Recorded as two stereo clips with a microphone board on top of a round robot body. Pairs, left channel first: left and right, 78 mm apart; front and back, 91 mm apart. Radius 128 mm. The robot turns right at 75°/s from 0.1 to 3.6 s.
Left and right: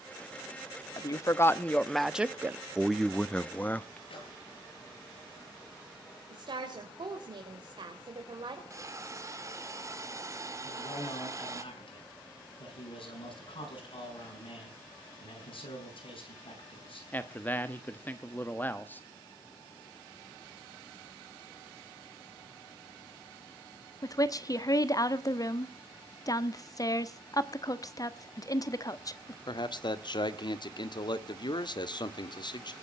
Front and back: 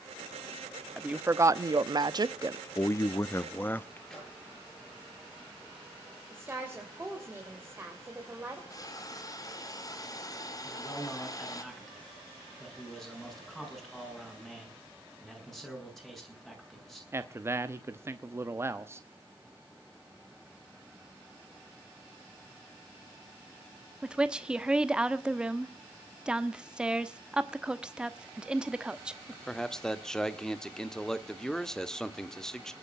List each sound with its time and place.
1.0 s a woman speaking: 100° left, 0.8 m; by 2.6 s 140° right, 0.8 m
2.8 s a man speaking: 20° right, 0.8 m; by 4.0 s 45° left, 0.8 m
4.1 s a microwave: 85° left, 8 m
6.3 s a woman speaking: 110° right, 3.5 m
8.7 s a hiss: 45° right, 2.5 m
10.6 s a man speaking: 85° left, 7 m
17.1 s a man speaking: 140° left, 1.3 m
24.0 s a woman speaking: 105° left, 1.4 m
29.5 s a man speaking: 85° left, 1.4 m